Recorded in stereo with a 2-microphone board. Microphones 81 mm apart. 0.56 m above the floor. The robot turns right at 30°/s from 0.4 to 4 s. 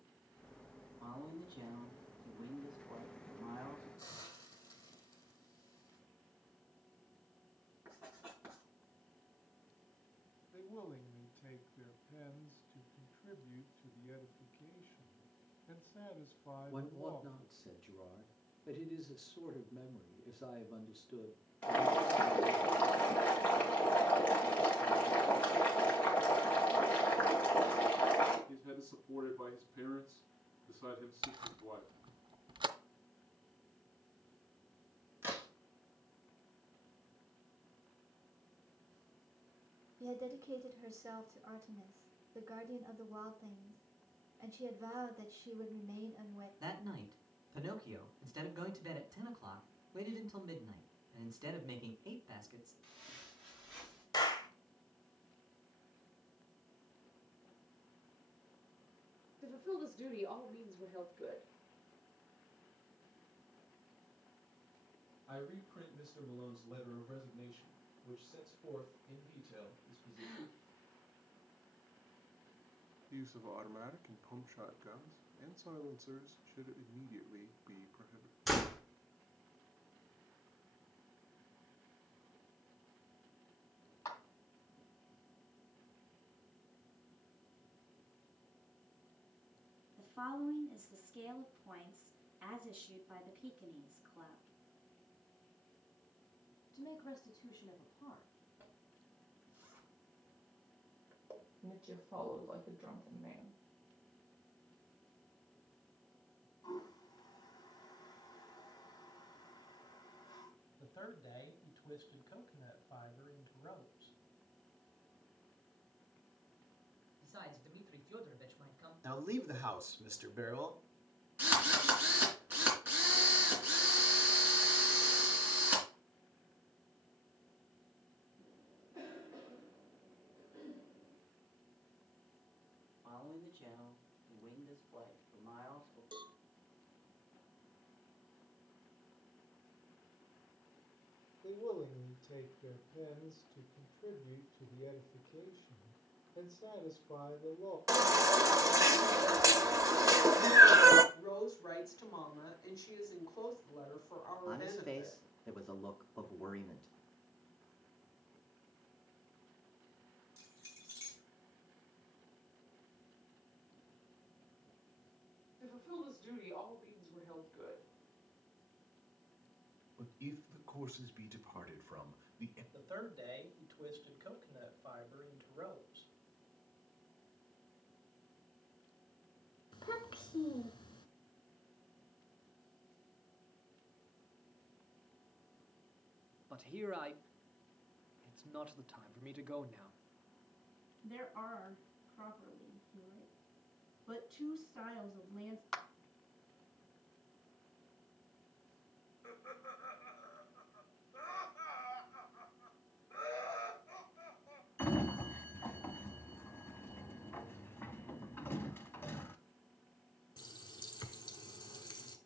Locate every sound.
1.0 s a man speaking: 120° right, 4.5 m; by 3.9 s 35° right, 4.5 m
4.0 s a hiss: 40° left (ahead or behind), 2.5 m
7.8 s writing: 25° right (ahead or behind), 6.5 m
10.5 s a man speaking: 20° left (ahead or behind), 1.0 m
16.7 s a man speaking: 5° left (ahead or behind), 1.1 m
21.6 s boiling: 20° left (ahead or behind), 2.5 m
28.5 s a man speaking: 40° right (ahead or behind), 6 m
31.2 s a camera shutter: 80° right, 0.5 m
35.2 s a crack: 25° right (ahead or behind), 3 m
40.0 s a woman speaking: 40° right (ahead or behind), 1.8 m
46.6 s a man speaking: 55° right (ahead or behind), 2.5 m
52.8 s footsteps: 5° left (ahead or behind), 3.5 m; by 54.0 s 5° right (ahead or behind), 4 m
54.1 s a clap: 55° left (ahead or behind), 1.8 m
59.4 s a woman speaking: 25° right (ahead or behind), 6.5 m
65.3 s a man speaking: 5° right (ahead or behind), 3.5 m
70.2 s a gasp: 5° left (ahead or behind), 3.5 m
73.1 s a man speaking: 40° right (ahead or behind), 0.8 m
78.5 s a door slam: centre (ahead or behind), 1.5 m
84.0 s a clap: 40° left (ahead or behind), 2.5 m
90.0 s a woman speaking: 20° right (ahead or behind), 6 m
96.7 s a woman speaking: 45° left (ahead or behind), 1.3 m
98.6 s a zipper: 25° right (ahead or behind), 2.5 m
101.6 s a woman speaking: 15° right (ahead or behind), 2.5 m
106.6 s a toilet flushing: 50° left (ahead or behind), 2 m
110.8 s a man speaking: 50° left (ahead or behind), 2.5 m
117.2 s a man speaking: 50° right (ahead or behind), 3.5 m
119.0 s a man speaking: 35° right (ahead or behind), 1.3 m
121.4 s a drill: 25° right (ahead or behind), 3.5 m
128.4 s a cough: 45° right (ahead or behind), 4.5 m
133.0 s a man speaking: 30° right (ahead or behind), 5.5 m
136.1 s a cowbell: 75° right (ahead or behind), 0.9 m
141.4 s a man speaking: 55° left (ahead or behind), 3 m
147.9 s a baby crying: 45° right (ahead or behind), 0.8 m
151.1 s a woman speaking: 50° left (ahead or behind), 2.5 m
154.4 s a man speaking: 5° left (ahead or behind), 1.0 m
160.4 s keys jangling: 35° right (ahead or behind), 4 m
165.6 s a woman speaking: 5° left (ahead or behind), 4 m
170.0 s a man speaking: 35° right (ahead or behind), 1.8 m
172.7 s a man speaking: 50° right (ahead or behind), 2.5 m
179.7 s a child speaking: 75° left (ahead or behind), 1.3 m
186.5 s a man speaking: 15° right (ahead or behind), 0.7 m
191.0 s a woman speaking: 5° right (ahead or behind), 6 m
195.7 s a clap: 5° left (ahead or behind), 0.8 m
199.2 s laughter: 30° left (ahead or behind), 2.5 m
204.8 s a sliding door: 30° left (ahead or behind), 0.6 m
210.4 s a running tap: 65° left (ahead or behind), 1.4 m